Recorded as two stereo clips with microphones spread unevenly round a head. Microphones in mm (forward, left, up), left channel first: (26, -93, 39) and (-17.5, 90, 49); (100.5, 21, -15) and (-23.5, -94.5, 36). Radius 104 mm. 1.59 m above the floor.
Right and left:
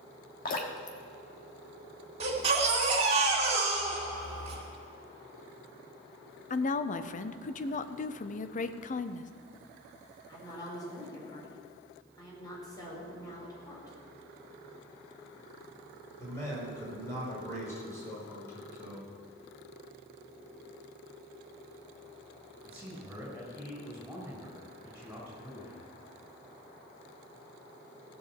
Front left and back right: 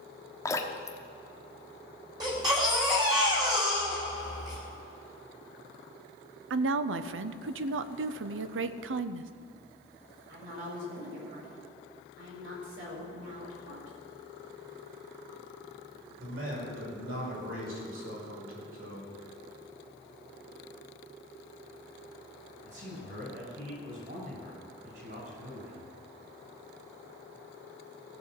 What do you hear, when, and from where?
0.5 s dripping: 45° right, 1.3 m
2.2 s a baby crying: 160° left, 2 m
6.5 s a woman speaking: 125° right, 0.7 m
10.3 s a woman speaking: 150° right, 4.5 m
16.2 s a man speaking: 155° right, 5.5 m
22.6 s a man speaking: 175° right, 6.5 m